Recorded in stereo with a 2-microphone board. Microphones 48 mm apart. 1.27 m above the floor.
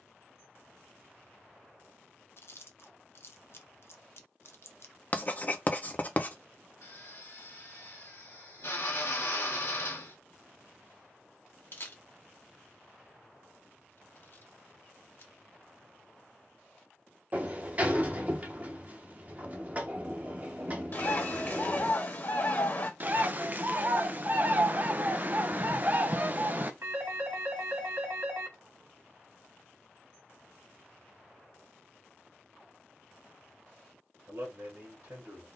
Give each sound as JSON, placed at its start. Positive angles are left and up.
{"t": 2.4, "sound": "chewing", "side_deg": 55, "distance_m": 0.6}
{"t": 5.1, "sound": "writing", "side_deg": 35, "distance_m": 0.6}
{"t": 6.8, "sound": "a drill", "side_deg": 65, "distance_m": 1.6}
{"t": 11.7, "sound": "a camera shutter", "side_deg": 50, "distance_m": 1.0}
{"t": 17.3, "sound": "a sliding door", "side_deg": -35, "distance_m": 0.8}
{"t": 20.9, "sound": "a bird", "side_deg": 40, "distance_m": 1.3}
{"t": 23.0, "sound": "a bird", "side_deg": -40, "distance_m": 0.5}
{"t": 26.8, "sound": "a phone ringing", "side_deg": -50, "distance_m": 1.8}
{"t": 34.3, "sound": "a man speaking", "side_deg": -65, "distance_m": 1.9}